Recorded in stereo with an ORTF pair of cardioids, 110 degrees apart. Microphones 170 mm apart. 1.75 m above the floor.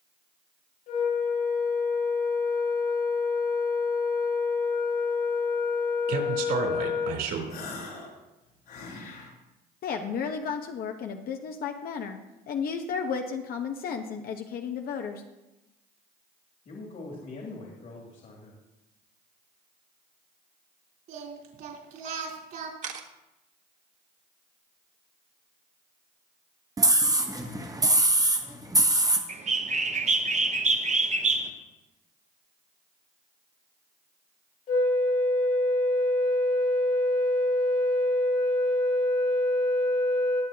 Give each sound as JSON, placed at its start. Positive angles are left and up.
{"t": 0.9, "sound": "a flute", "azimuth_deg": 70, "distance_m": 4.0}
{"t": 6.1, "sound": "a man speaking", "azimuth_deg": -65, "distance_m": 3.5}
{"t": 7.5, "sound": "a gasp", "azimuth_deg": 70, "distance_m": 4.5}
{"t": 9.8, "sound": "a woman speaking", "azimuth_deg": 60, "distance_m": 0.9}
{"t": 16.6, "sound": "a man speaking", "azimuth_deg": 55, "distance_m": 2.5}
{"t": 21.1, "sound": "singing", "azimuth_deg": -65, "distance_m": 3.5}
{"t": 22.8, "sound": "a camera shutter", "azimuth_deg": -50, "distance_m": 1.5}
{"t": 26.8, "sound": "a scream", "azimuth_deg": -20, "distance_m": 1.0}
{"t": 29.3, "sound": "a bird", "azimuth_deg": -45, "distance_m": 0.7}
{"t": 34.7, "sound": "a flute", "azimuth_deg": 55, "distance_m": 2.5}